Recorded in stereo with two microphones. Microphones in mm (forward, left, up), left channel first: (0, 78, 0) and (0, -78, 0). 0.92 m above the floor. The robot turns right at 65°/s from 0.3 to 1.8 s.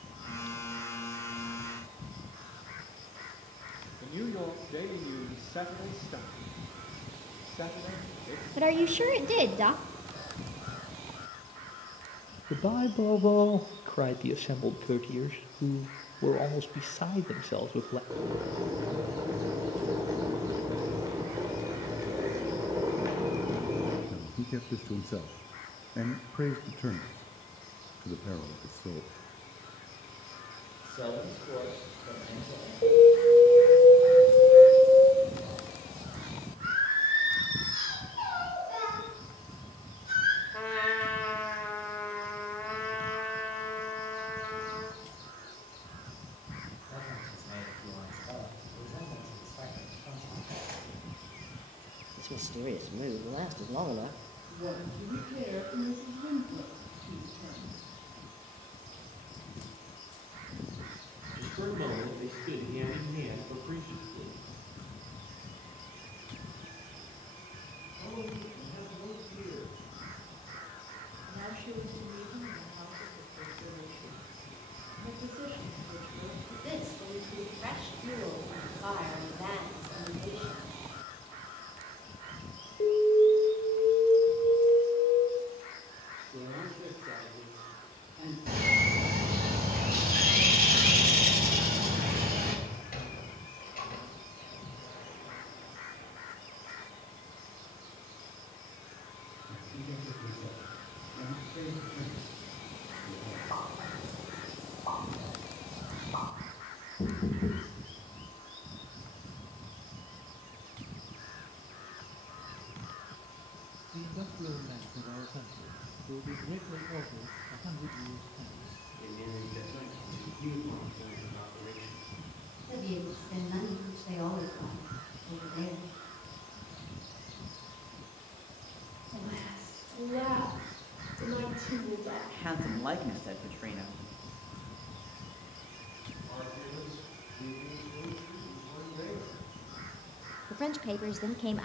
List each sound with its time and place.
4.0 s a man speaking: 25° left (ahead or behind), 1.3 m
8.6 s a woman speaking: 50° right (ahead or behind), 0.6 m
12.5 s a man speaking: 50° left (ahead or behind), 0.5 m
18.1 s boiling: 25° right (ahead or behind), 2.5 m
24.1 s a man speaking: 15° left (ahead or behind), 0.5 m
30.9 s a man speaking: 30° left (ahead or behind), 2.5 m
32.8 s an alarm: 70° left (ahead or behind), 7.5 m
36.6 s singing: 75° left (ahead or behind), 6.5 m
40.5 s a trumpet: 10° left (ahead or behind), 1.6 m
46.9 s a man speaking: 20° left (ahead or behind), 4.5 m
50.5 s cutlery clinking: 75° right (ahead or behind), 4.5 m
52.2 s a man speaking: 50° right (ahead or behind), 0.8 m
54.5 s a woman speaking: 55° right (ahead or behind), 2.5 m
61.4 s a man speaking: 75° right (ahead or behind), 3 m
68.0 s a man speaking: 75° left (ahead or behind), 6 m
71.3 s a woman speaking: 65° right (ahead or behind), 2.5 m
76.5 s a woman speaking: 5° right (ahead or behind), 4.5 m
82.8 s an alarm: 80° left, 2.5 m
86.3 s a man speaking: 35° right (ahead or behind), 2.5 m
88.5 s a bird: 75° right (ahead or behind), 3 m
92.7 s a sliding door: 70° left (ahead or behind), 2 m
99.5 s a man speaking: 50° left (ahead or behind), 9 m
103.5 s a pop: 45° left (ahead or behind), 4 m
107.0 s knocking: 35° left (ahead or behind), 0.9 m
113.9 s a man speaking: 40° right (ahead or behind), 0.7 m
119.0 s a man speaking: 70° left (ahead or behind), 3.5 m
122.7 s a woman speaking: 60° left (ahead or behind), 5 m
129.1 s a woman speaking: 80° right, 4 m
132.3 s a woman speaking: 10° right (ahead or behind), 1.6 m
136.3 s a man speaking: 55° left (ahead or behind), 8 m
140.5 s a woman speaking: centre (ahead or behind), 0.7 m